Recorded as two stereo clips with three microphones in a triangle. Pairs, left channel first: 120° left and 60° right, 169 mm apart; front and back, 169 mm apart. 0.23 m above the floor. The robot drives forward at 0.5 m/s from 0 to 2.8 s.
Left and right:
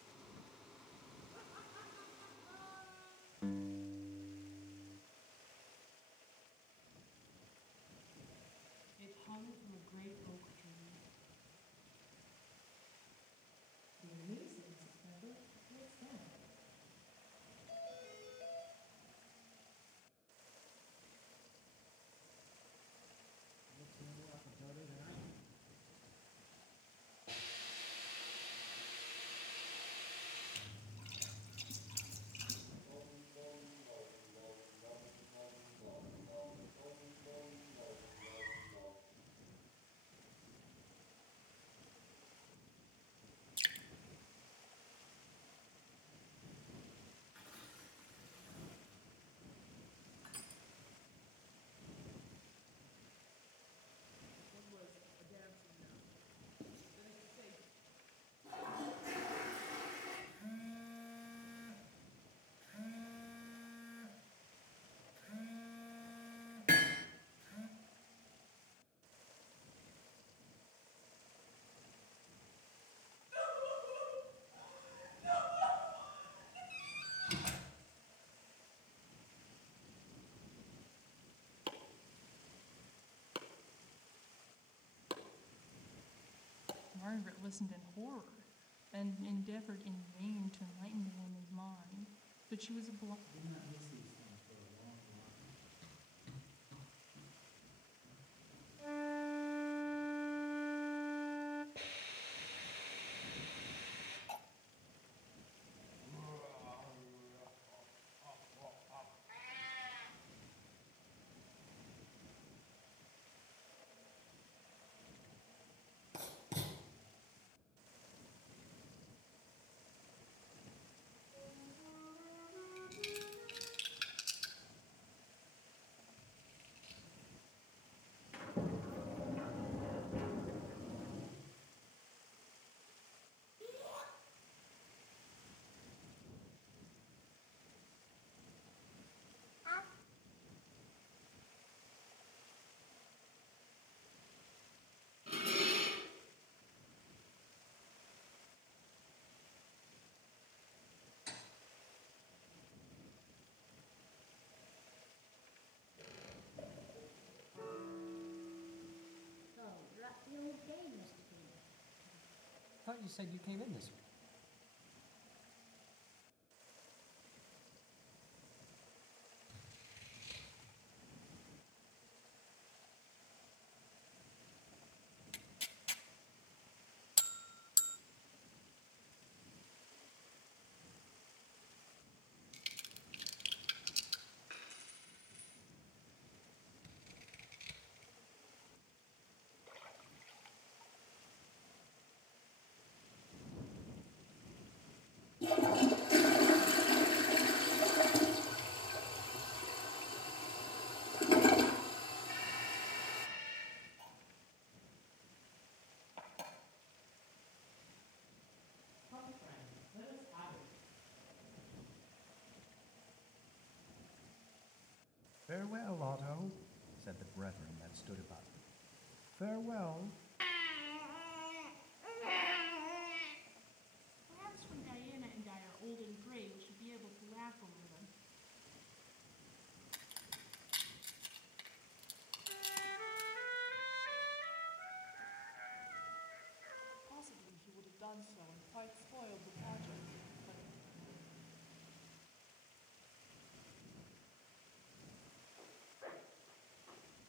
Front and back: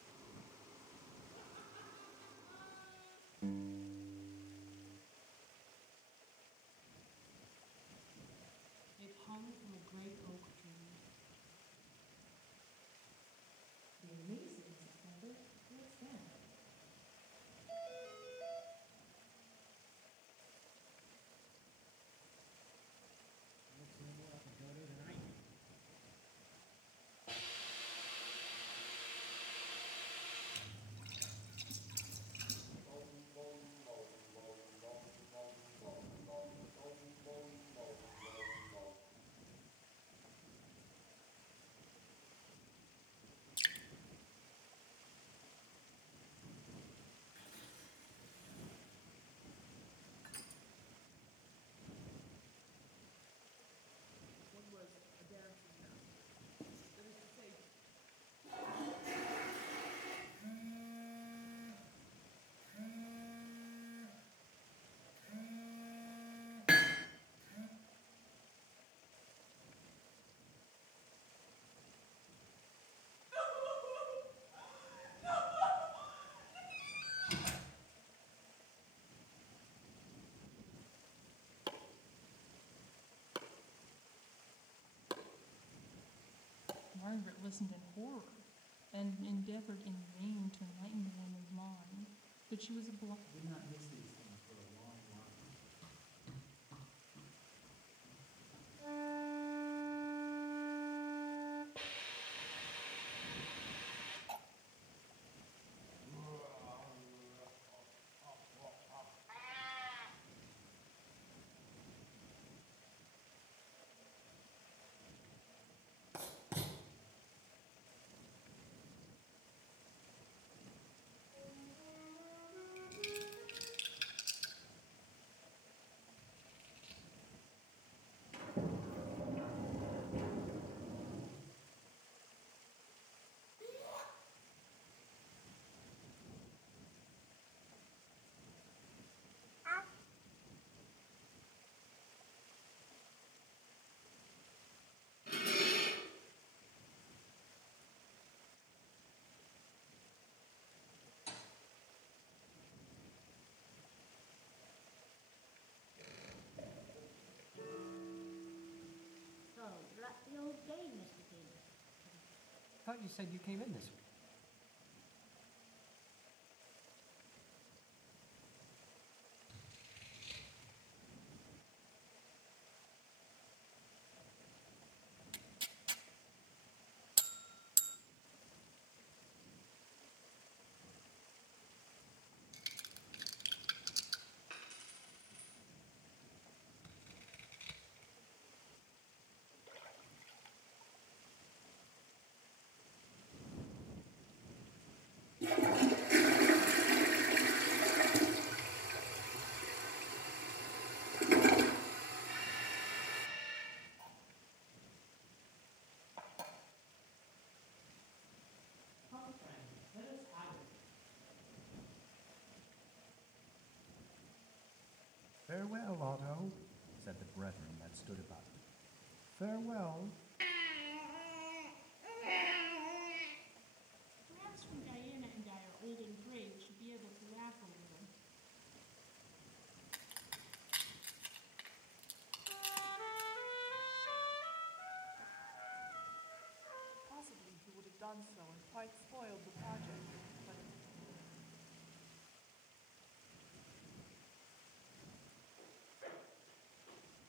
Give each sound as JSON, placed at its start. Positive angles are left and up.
{"t": 1.3, "sound": "laughter", "azimuth_deg": 10, "distance_m": 7.5}
{"t": 3.4, "sound": "a guitar", "azimuth_deg": -145, "distance_m": 0.7}
{"t": 9.0, "sound": "a woman speaking", "azimuth_deg": 140, "distance_m": 1.6}
{"t": 14.0, "sound": "a woman speaking", "azimuth_deg": -120, "distance_m": 8.5}
{"t": 17.7, "sound": "a doorbell", "azimuth_deg": -85, "distance_m": 6.5}
{"t": 23.7, "sound": "a man speaking", "azimuth_deg": -175, "distance_m": 3.5}
{"t": 27.3, "sound": "a hiss", "azimuth_deg": -40, "distance_m": 8.0}
{"t": 30.6, "sound": "a splash", "azimuth_deg": 175, "distance_m": 2.5}
{"t": 32.9, "sound": "singing", "azimuth_deg": -75, "distance_m": 7.5}
{"t": 37.9, "sound": "a cat meowing", "azimuth_deg": -90, "distance_m": 4.5}
{"t": 43.6, "sound": "dripping", "azimuth_deg": -35, "distance_m": 0.5}
{"t": 47.3, "sound": "tearing paper", "azimuth_deg": 20, "distance_m": 8.0}
{"t": 50.2, "sound": "crushing", "azimuth_deg": 0, "distance_m": 2.5}
{"t": 54.5, "sound": "a woman speaking", "azimuth_deg": -115, "distance_m": 3.0}
{"t": 56.6, "sound": "writing", "azimuth_deg": -70, "distance_m": 4.5}
{"t": 58.4, "sound": "a toilet flushing", "azimuth_deg": -130, "distance_m": 10.0}
{"t": 60.3, "sound": "a phone buzzing", "azimuth_deg": -155, "distance_m": 3.5}
{"t": 66.7, "sound": "hammering", "azimuth_deg": -95, "distance_m": 2.0}
{"t": 73.3, "sound": "a scream", "azimuth_deg": -95, "distance_m": 8.5}
{"t": 76.7, "sound": "a door slam", "azimuth_deg": -30, "distance_m": 1.7}
{"t": 81.7, "sound": "chopping", "azimuth_deg": -115, "distance_m": 1.3}
{"t": 86.9, "sound": "a woman speaking", "azimuth_deg": 25, "distance_m": 1.1}
{"t": 93.3, "sound": "a man speaking", "azimuth_deg": -70, "distance_m": 7.0}
{"t": 95.4, "sound": "running footsteps", "azimuth_deg": -55, "distance_m": 4.5}
{"t": 98.8, "sound": "a flute", "azimuth_deg": -140, "distance_m": 0.5}
{"t": 101.8, "sound": "a hiss", "azimuth_deg": -80, "distance_m": 4.0}
{"t": 104.3, "sound": "cutlery clinking", "azimuth_deg": 150, "distance_m": 0.7}
{"t": 106.0, "sound": "laughter", "azimuth_deg": -140, "distance_m": 1.6}
{"t": 109.3, "sound": "a cat meowing", "azimuth_deg": -95, "distance_m": 2.5}
{"t": 116.1, "sound": "writing", "azimuth_deg": -105, "distance_m": 4.0}
{"t": 121.3, "sound": "a flute", "azimuth_deg": -125, "distance_m": 3.5}
{"t": 122.8, "sound": "a crack", "azimuth_deg": 35, "distance_m": 2.5}
{"t": 126.2, "sound": "scissors", "azimuth_deg": -100, "distance_m": 3.5}
{"t": 128.3, "sound": "a sliding door", "azimuth_deg": -140, "distance_m": 4.5}
{"t": 133.6, "sound": "a shout", "azimuth_deg": -10, "distance_m": 6.5}
{"t": 139.7, "sound": "a child speaking", "azimuth_deg": 120, "distance_m": 0.6}
{"t": 145.3, "sound": "dishes clattering", "azimuth_deg": -15, "distance_m": 1.8}
{"t": 151.3, "sound": "a thud", "azimuth_deg": -50, "distance_m": 2.0}
{"t": 156.0, "sound": "a squeak", "azimuth_deg": -170, "distance_m": 2.5}
{"t": 157.5, "sound": "a piano", "azimuth_deg": 20, "distance_m": 8.5}
{"t": 159.6, "sound": "a woman speaking", "azimuth_deg": -80, "distance_m": 2.5}
{"t": 162.8, "sound": "a man speaking", "azimuth_deg": -70, "distance_m": 1.1}
{"t": 169.5, "sound": "scissors", "azimuth_deg": -130, "distance_m": 8.5}
{"t": 175.3, "sound": "tearing paper", "azimuth_deg": 145, "distance_m": 0.7}
{"t": 177.2, "sound": "a bell", "azimuth_deg": -170, "distance_m": 0.5}
{"t": 182.5, "sound": "a crack", "azimuth_deg": -110, "distance_m": 0.8}
{"t": 184.5, "sound": "a dropped coin", "azimuth_deg": -45, "distance_m": 5.0}
{"t": 186.8, "sound": "scissors", "azimuth_deg": -75, "distance_m": 1.6}
{"t": 189.7, "sound": "a splash", "azimuth_deg": 40, "distance_m": 1.8}
{"t": 195.4, "sound": "a toilet flushing", "azimuth_deg": 180, "distance_m": 1.5}
{"t": 202.3, "sound": "an alarm", "azimuth_deg": -90, "distance_m": 3.5}
{"t": 204.0, "sound": "cutlery clinking", "azimuth_deg": -115, "distance_m": 3.5}
{"t": 209.1, "sound": "a woman speaking", "azimuth_deg": -120, "distance_m": 9.5}
{"t": 215.5, "sound": "a man speaking", "azimuth_deg": -130, "distance_m": 0.9}
{"t": 220.4, "sound": "a baby crying", "azimuth_deg": -160, "distance_m": 1.7}
{"t": 224.3, "sound": "a woman speaking", "azimuth_deg": -140, "distance_m": 2.5}
{"t": 229.9, "sound": "a crack", "azimuth_deg": -105, "distance_m": 1.7}
{"t": 232.5, "sound": "a trumpet", "azimuth_deg": -60, "distance_m": 1.3}
{"t": 237.1, "sound": "a woman speaking", "azimuth_deg": 110, "distance_m": 1.2}
{"t": 239.6, "sound": "knocking", "azimuth_deg": -110, "distance_m": 4.5}
{"t": 245.6, "sound": "a zipper", "azimuth_deg": 10, "distance_m": 6.0}